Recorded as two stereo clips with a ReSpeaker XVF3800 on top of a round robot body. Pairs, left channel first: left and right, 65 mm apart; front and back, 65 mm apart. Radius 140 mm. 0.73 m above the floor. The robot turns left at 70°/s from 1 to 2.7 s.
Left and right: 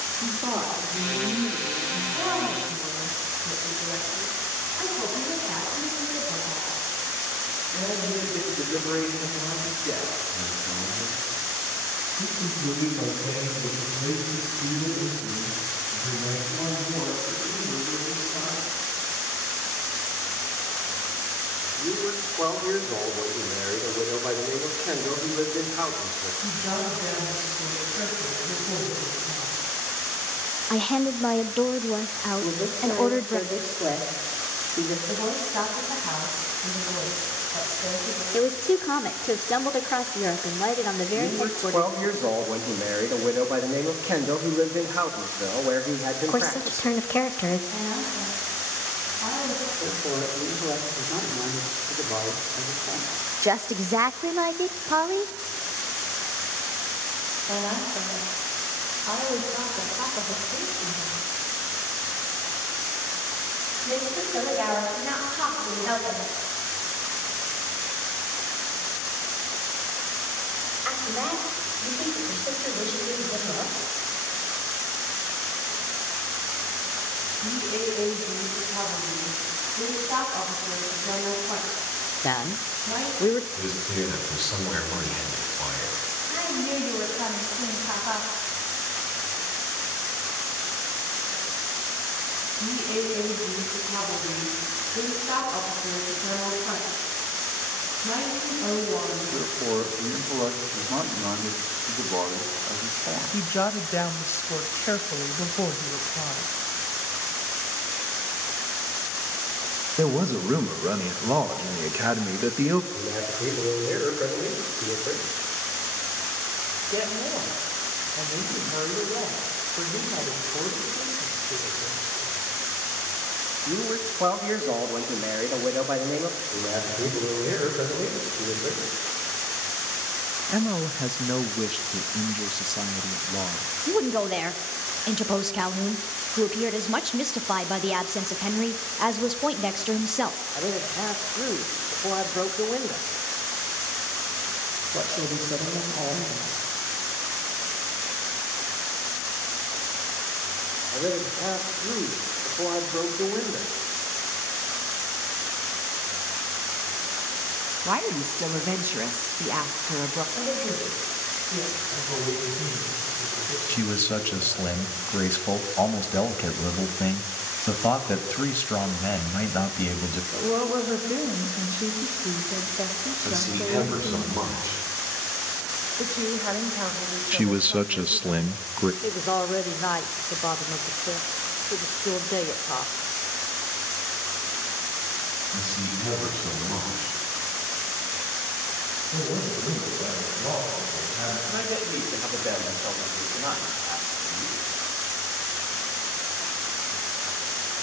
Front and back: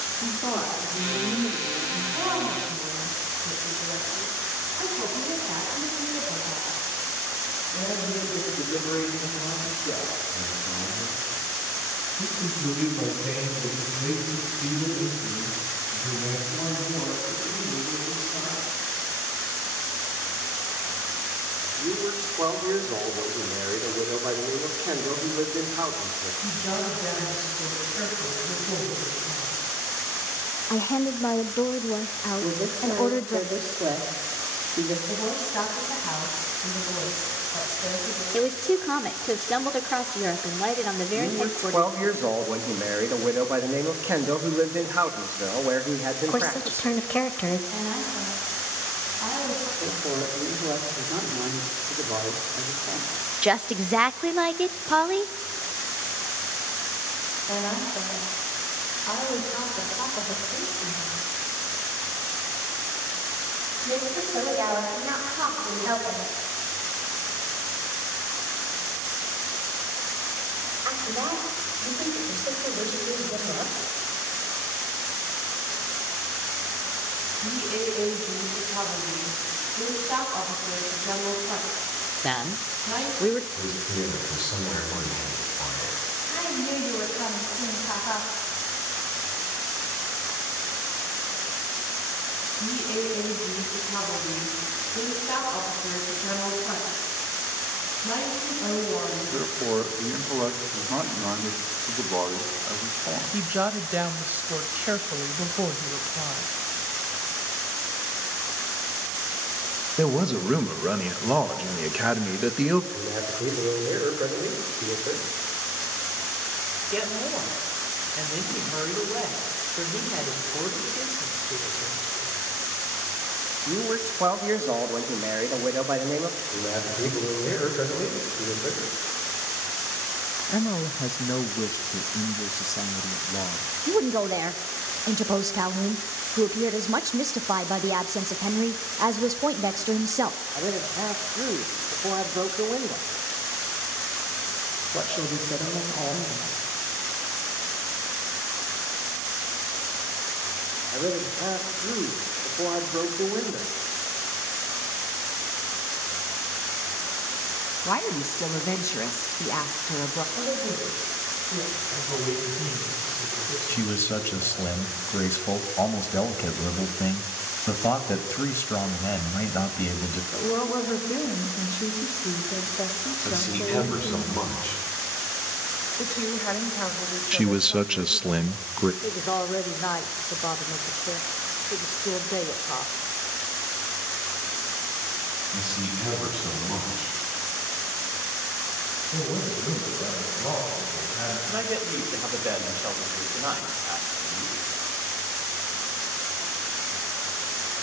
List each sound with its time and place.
0.2 s a woman speaking: 25° right, 3 m; by 2.0 s 100° right, 3 m
2.1 s a woman speaking: 125° right, 6.5 m; by 6.8 s 165° right, 6.5 m
7.7 s a man speaking: 20° right, 9 m
12.2 s a man speaking: 85° right, 8.5 m
16.5 s a woman speaking: 15° right, 6.5 m
21.8 s a man speaking: 155° right, 2.5 m
26.4 s a woman speaking: 70° right, 7 m
30.7 s a woman speaking: 5° left, 0.6 m
32.4 s a woman speaking: 155° right, 1.7 m
35.1 s a woman speaking: 50° right, 5.5 m
38.3 s a woman speaking: 80° left, 0.9 m
41.1 s a man speaking: 130° right, 1.8 m
46.3 s a woman speaking: 50° left, 1.3 m
47.7 s a woman speaking: 110° right, 6 m
49.8 s a man speaking: 155° right, 2 m
53.4 s a woman speaking: 110° right, 0.6 m
57.5 s a woman speaking: 45° right, 3.5 m
63.9 s a woman speaking: 145° right, 7.5 m
70.8 s a woman speaking: 160° right, 5 m
77.4 s a woman speaking: 105° right, 7 m
82.2 s a man speaking: 80° left, 0.7 m
83.6 s a man speaking: straight ahead, 4.5 m
86.3 s a woman speaking: 40° right, 6.5 m
92.6 s a woman speaking: 50° right, 8.5 m
99.3 s a man speaking: 115° right, 2 m
103.3 s a woman speaking: 125° left, 0.9 m
110.0 s a man speaking: 105° right, 1.3 m
112.9 s a man speaking: 155° right, 3 m
116.9 s a woman speaking: 95° right, 4 m
123.7 s a man speaking: 135° right, 1.5 m
126.5 s a man speaking: 55° right, 3.5 m
130.5 s a man speaking: 10° right, 0.8 m
133.9 s a woman speaking: 170° right, 0.8 m
140.5 s a man speaking: straight behind, 1.1 m
144.9 s a woman speaking: 70° right, 2 m
150.9 s a man speaking: 165° right, 1.8 m
157.8 s a woman speaking: 40° right, 1.2 m
160.3 s a woman speaking: 170° right, 5.5 m
161.9 s a man speaking: 80° right, 7 m
163.7 s a man speaking: 35° left, 1.6 m
170.3 s a woman speaking: 40° right, 1.9 m
173.2 s a man speaking: 55° right, 4 m
176.0 s a woman speaking: 55° right, 2.0 m
177.3 s a man speaking: 115° right, 0.8 m
179.0 s a man speaking: 40° left, 0.9 m
185.5 s a man speaking: 100° right, 8 m
189.1 s a man speaking: 60° right, 5.5 m
191.5 s a man speaking: 130° right, 3.5 m